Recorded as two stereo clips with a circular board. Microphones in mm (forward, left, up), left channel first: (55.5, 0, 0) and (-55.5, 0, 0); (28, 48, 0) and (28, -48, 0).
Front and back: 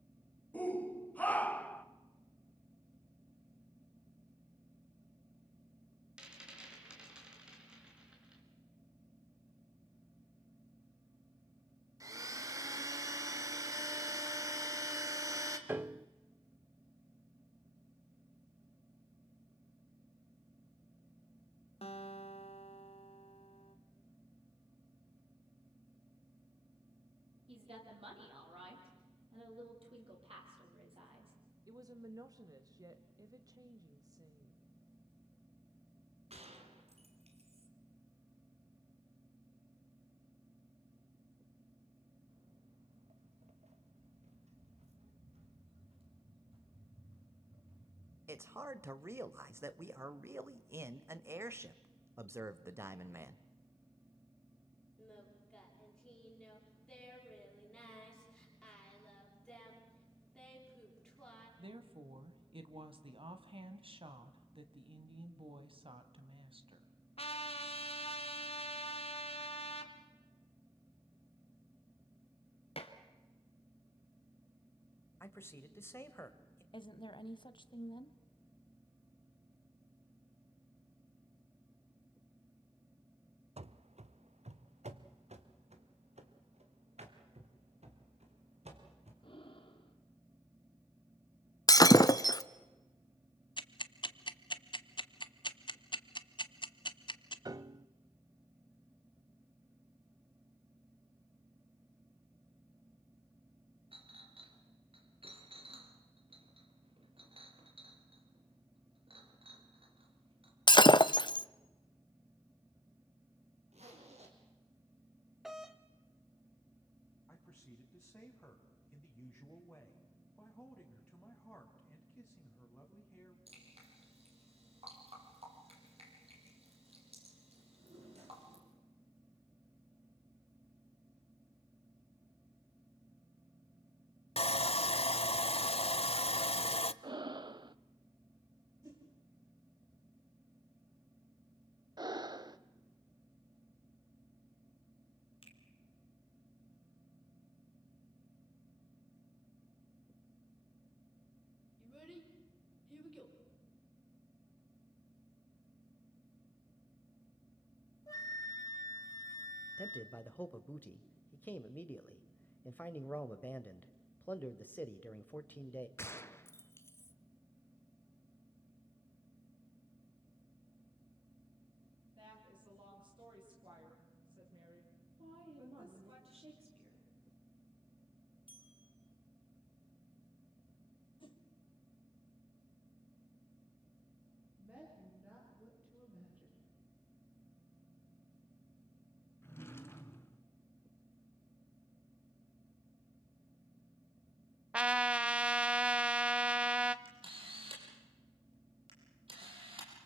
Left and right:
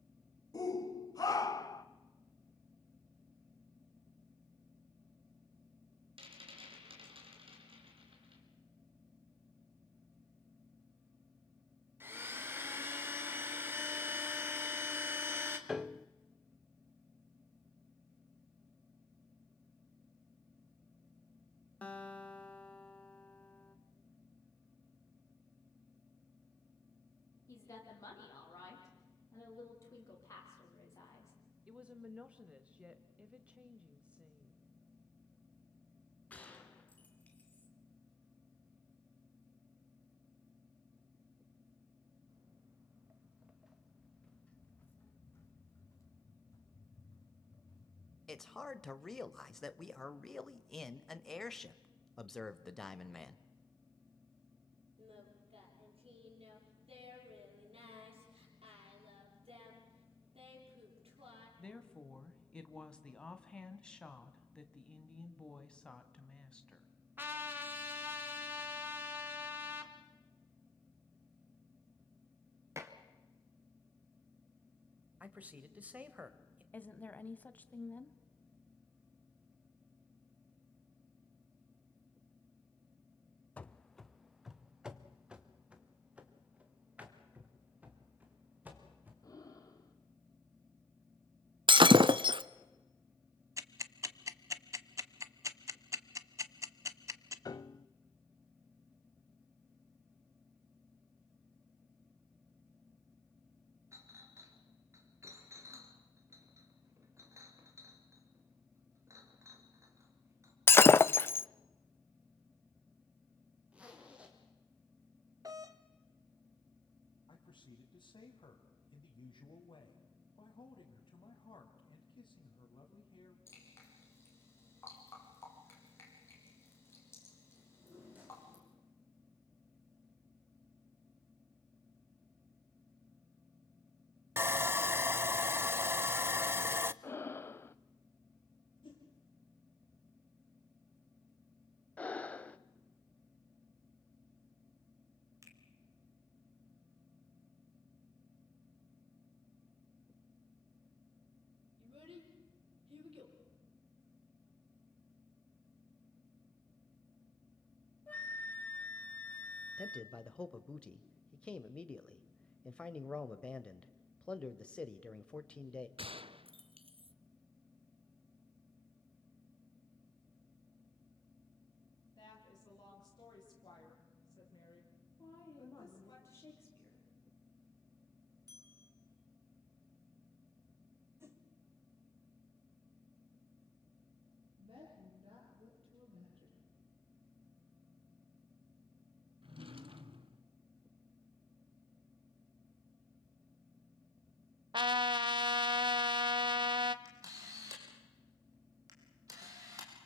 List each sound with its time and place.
0.5 s a shout: 70° left, 1.4 m
6.2 s a rattle: 100° right, 4.5 m
12.0 s a blender: 140° right, 2.0 m
15.7 s a piano: 170° right, 0.5 m
21.8 s a guitar: 15° left, 1.8 m
27.5 s a woman speaking: 145° left, 8.5 m
31.7 s a woman speaking: 160° right, 1.2 m
36.3 s a gunshot: 165° left, 3 m
42.3 s footsteps: 135° right, 2.5 m; by 48.2 s 135° left, 6.5 m
48.3 s a man speaking: 170° left, 1.1 m
55.0 s singing: 85° right, 7 m
61.6 s a woman speaking: 170° left, 1.9 m
67.2 s a trumpet: 20° right, 2.5 m
72.8 s dishes clattering: 30° right, 2 m
75.2 s a man speaking: 35° right, 1.7 m
76.7 s a woman speaking: 20° left, 1.5 m
83.6 s running footsteps: 165° left, 0.7 m; by 89.1 s 160° right, 5 m
89.2 s breathing: 40° left, 3 m
91.7 s breaking glass: 55° right, 0.7 m
93.6 s ticking: 40° right, 1.1 m
97.5 s a piano: 130° left, 0.5 m
103.9 s a clink: 145° right, 3 m
110.7 s breaking glass: 30° left, 0.5 m
113.7 s a zipper: 165° right, 4 m
115.4 s a doorbell: 95° right, 1.7 m
117.3 s a man speaking: 80° left, 2.5 m
123.5 s dripping: 155° left, 7 m
127.6 s a drawer: 160° right, 7 m
134.4 s sawing: 25° right, 0.6 m
137.0 s breathing: 145° left, 0.7 m
138.8 s a whoosh: 125° left, 7 m
142.0 s breathing: 160° left, 0.9 m
145.4 s a finger snap: 35° right, 2.5 m
151.8 s a child speaking: 95° right, 7 m
158.1 s a flute: 30° left, 1.4 m
159.8 s a man speaking: 35° left, 1.2 m
166.0 s a gunshot: 70° right, 0.7 m
172.2 s a woman speaking: 135° left, 7.5 m
175.2 s a woman speaking: 150° left, 8 m
178.5 s a bell: 40° right, 5.5 m
181.2 s a whoosh: 30° right, 1.8 m
184.6 s a woman speaking: 105° right, 8.5 m
189.4 s a drawer: 70° right, 1.2 m
194.7 s a trumpet: 105° right, 0.9 m
197.1 s a camera shutter: 145° right, 6 m